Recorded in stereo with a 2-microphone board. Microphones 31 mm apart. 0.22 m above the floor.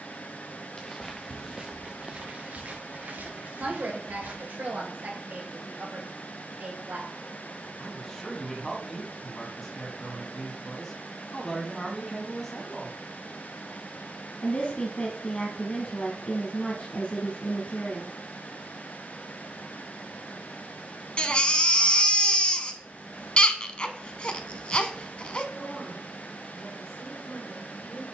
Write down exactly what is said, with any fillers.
Conjuring connects with the trill on the second page with the upper A flat. I'm sure you would help me, remarked the Scarecrow in a pleased voice. How large an army can you assemble? And this befits the active intellect inasmuch as it is immaterial.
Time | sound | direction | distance
0.8 | footsteps | 20° left (ahead or behind) | 1.1 m
3.6 | a woman speaking | 70° right (ahead or behind) | 3.5 m
7.8 | a man speaking | 10° left (ahead or behind) | 1.7 m
14.4 | a woman speaking | 45° left (ahead or behind) | 1.3 m
21.2 | a baby crying | 35° left (ahead or behind) | 0.8 m
25.6 | a woman speaking | 30° left (ahead or behind) | 3 m